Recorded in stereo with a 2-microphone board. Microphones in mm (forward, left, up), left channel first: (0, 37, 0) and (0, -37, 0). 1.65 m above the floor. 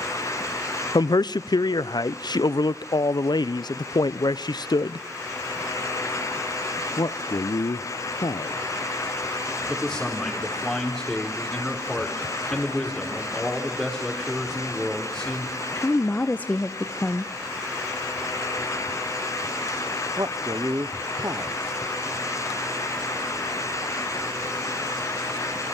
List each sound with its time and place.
0.9 s a man speaking: 70° left (ahead or behind), 0.7 m
7.0 s a man speaking: 70° left (ahead or behind), 0.9 m
9.7 s a man speaking: centre (ahead or behind), 4.5 m
15.8 s a woman speaking: 20° left (ahead or behind), 0.8 m
20.2 s a man speaking: 55° right (ahead or behind), 0.9 m